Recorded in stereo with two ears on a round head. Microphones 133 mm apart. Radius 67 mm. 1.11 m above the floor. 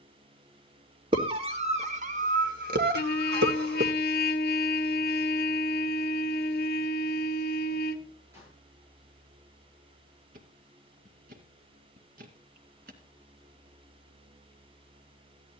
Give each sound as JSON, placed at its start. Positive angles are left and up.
{"t": 1.1, "sound": "a scream", "side_deg": -35, "distance_m": 2.0}
{"t": 2.9, "sound": "a trumpet", "side_deg": 70, "distance_m": 1.8}
{"t": 8.3, "sound": "a pop", "side_deg": -20, "distance_m": 9.5}
{"t": 10.3, "sound": "ticking", "side_deg": -65, "distance_m": 2.0}